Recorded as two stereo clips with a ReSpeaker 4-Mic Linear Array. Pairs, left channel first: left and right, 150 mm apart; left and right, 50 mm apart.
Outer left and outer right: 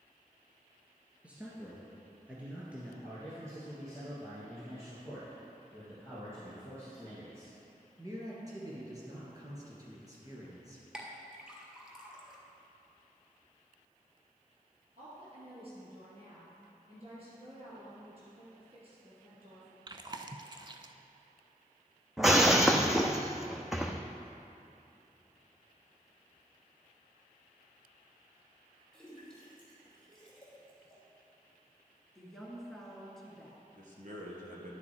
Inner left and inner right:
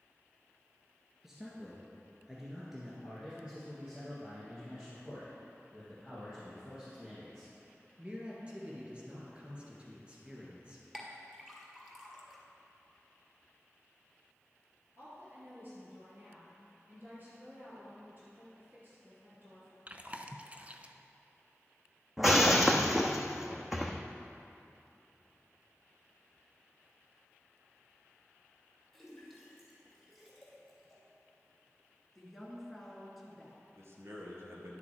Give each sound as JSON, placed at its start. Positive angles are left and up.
{"t": 1.2, "sound": "a man speaking", "side_deg": -10, "distance_m": 1.8}
{"t": 3.0, "sound": "a man speaking", "side_deg": -20, "distance_m": 3.0}
{"t": 8.0, "sound": "a man speaking", "side_deg": -25, "distance_m": 2.5}
{"t": 10.9, "sound": "a clink", "side_deg": -5, "distance_m": 1.6}
{"t": 15.0, "sound": "a woman speaking", "side_deg": -40, "distance_m": 3.0}
{"t": 19.9, "sound": "chewing", "side_deg": -30, "distance_m": 0.5}
{"t": 22.2, "sound": "breaking glass", "side_deg": -5, "distance_m": 0.8}
{"t": 28.9, "sound": "a splash", "side_deg": 5, "distance_m": 2.5}
{"t": 32.1, "sound": "a woman speaking", "side_deg": 5, "distance_m": 2.0}
{"t": 33.8, "sound": "a man speaking", "side_deg": -60, "distance_m": 2.0}